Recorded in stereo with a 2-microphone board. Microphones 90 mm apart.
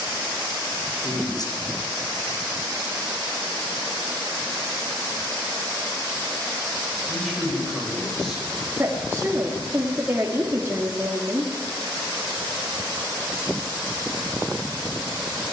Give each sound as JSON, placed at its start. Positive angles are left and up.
{"t": 1.0, "sound": "a man speaking", "side_deg": 50, "distance_m": 4.5}
{"t": 7.1, "sound": "a man speaking", "side_deg": 0, "distance_m": 8.0}
{"t": 8.8, "sound": "a woman speaking", "side_deg": -25, "distance_m": 3.0}